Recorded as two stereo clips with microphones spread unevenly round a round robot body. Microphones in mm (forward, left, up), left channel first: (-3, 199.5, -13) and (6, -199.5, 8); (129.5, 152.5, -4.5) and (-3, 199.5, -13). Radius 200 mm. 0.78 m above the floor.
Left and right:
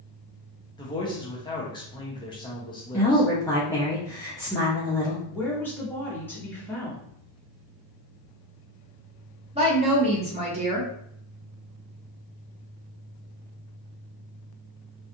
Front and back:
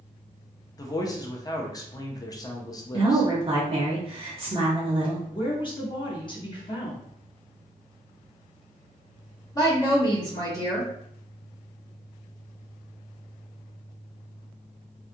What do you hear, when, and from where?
0.8 s a man speaking: 25° left, 0.5 m
2.9 s a woman speaking: 165° left, 0.5 m
5.3 s a woman speaking: 15° left, 0.8 m
9.6 s a woman speaking: 30° right, 0.7 m